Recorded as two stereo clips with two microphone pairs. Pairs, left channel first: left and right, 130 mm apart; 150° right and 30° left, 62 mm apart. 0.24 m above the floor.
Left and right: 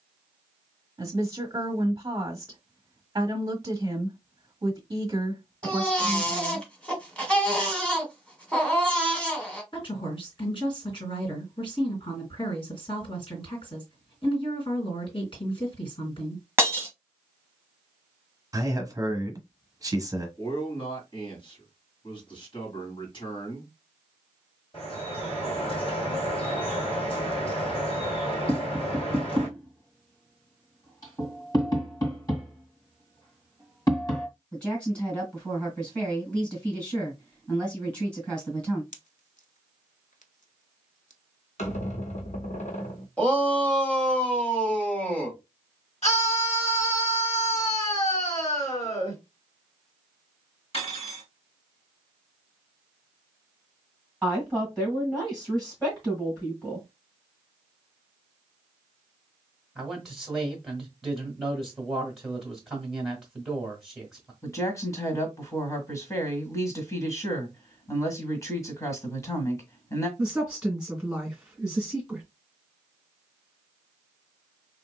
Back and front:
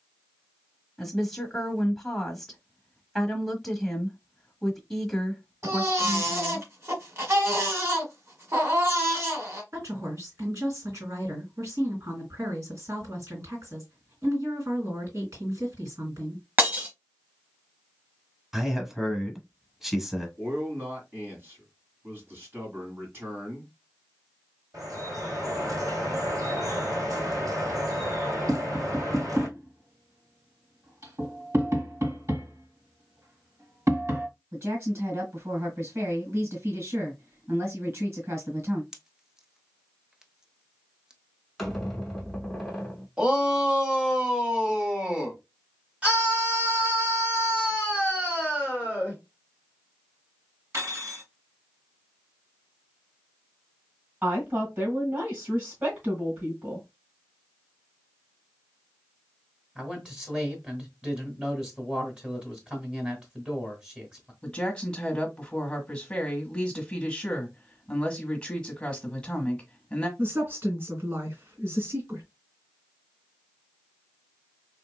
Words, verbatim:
As Mister Irwin paused, Adam looked at him with eager, questioning eyes. Such a horse and just such a rider were seen upon the prairies of southwestern Texas in the year of our Lord eighteen fifty something. I have heard, she said. Will not answer, was the stubborn return. With Jackson tied up before Harper's Ferry, Lee's defeat is sure, unless he retreats across the Potomac. Oh! Oh! I thought they were nice, respectable people. I went to sleep and didn't notice the water till it was coming in at the door, she explained. With Jackson tied up before Harper's Ferry, Lee's defeat is sure, unless he retreats across the Potomac, and that the substance of life is a secret.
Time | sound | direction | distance
1.0 | a woman speaking | 65° right | 1.0 m
5.6 | a baby crying | 10° left | 1.5 m
9.7 | a woman speaking | 50° left | 3 m
16.6 | breaking glass | 20° right | 1.0 m
18.5 | a man speaking | 50° right | 1.1 m
20.4 | a man speaking | 65° left | 1.9 m
24.7 | dripping | 45° left | 2.5 m
28.5 | tapping | 35° left | 2.5 m
34.5 | a woman speaking | 10° left | 2.5 m
38.9 | a pop | 110° left | 0.6 m
41.6 | a squeak | 120° left | 0.9 m
43.2 | a shout | 35° left | 1.2 m
46.0 | a scream | 100° left | 1.6 m
50.7 | cutlery clinking | 55° left | 2.5 m
54.2 | a woman speaking | 5° left | 2.0 m
59.8 | a man speaking | 5° right | 1.4 m
64.4 | a woman speaking | 145° left | 1.4 m
70.2 | a woman speaking | 5° right | 2.0 m